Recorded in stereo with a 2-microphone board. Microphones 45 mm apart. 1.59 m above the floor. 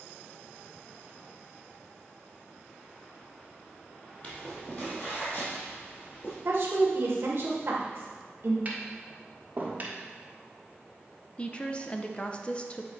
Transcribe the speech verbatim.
Touch me with the essential facts. In Teachers and Augustus took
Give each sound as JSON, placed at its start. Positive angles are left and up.
{"t": 4.2, "sound": "footsteps", "side_deg": 30, "distance_m": 2.0}
{"t": 6.5, "sound": "a woman speaking", "side_deg": -55, "distance_m": 1.6}
{"t": 8.7, "sound": "tapping", "side_deg": -35, "distance_m": 1.3}
{"t": 11.4, "sound": "a woman speaking", "side_deg": 25, "distance_m": 0.6}